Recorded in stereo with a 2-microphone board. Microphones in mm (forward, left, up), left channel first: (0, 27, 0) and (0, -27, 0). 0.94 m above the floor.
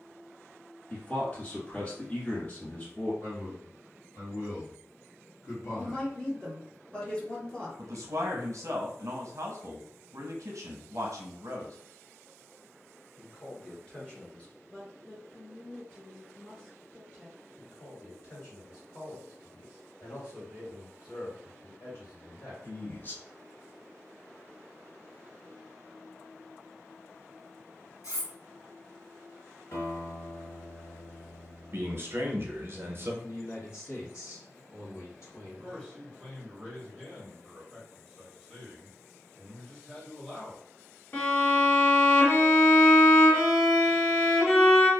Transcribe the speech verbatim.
He fought to suppress the eagerness in his voice. I will. I will. Goodbye. You might need them, but here's one thought. But the squire himself and all his household were in the kitchen watching the road. He called the attention of his... But the community must protect. He called the attention of his colleagues, and also gave him observe the edges of the neck. Ease. Being strangers and some in the United States, only twain. Of course, you claimed to raise again for effecting such a saving, and you just had to allow it.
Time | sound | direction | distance
0.9 | a man speaking | 30° left (ahead or behind) | 1.5 m
3.2 | a man speaking | 60° left (ahead or behind) | 1.6 m
5.8 | a woman speaking | 20° left (ahead or behind) | 0.8 m
7.8 | a man speaking | 65° right (ahead or behind) | 0.8 m
13.2 | a man speaking | 25° left (ahead or behind) | 0.9 m
14.7 | a woman speaking | 10° left (ahead or behind) | 0.7 m
17.6 | a man speaking | 70° left (ahead or behind) | 1.6 m
22.6 | a man speaking | 35° left (ahead or behind) | 0.6 m
28.0 | cutlery clinking | 75° left (ahead or behind) | 0.8 m
29.7 | a guitar | 70° left (ahead or behind) | 1.7 m
31.7 | a man speaking | 40° right (ahead or behind) | 0.7 m
33.2 | a man speaking | 65° left (ahead or behind) | 1.3 m
35.5 | a man speaking | 15° left (ahead or behind) | 1.3 m
41.1 | a violin | 40° left (ahead or behind) | 1.0 m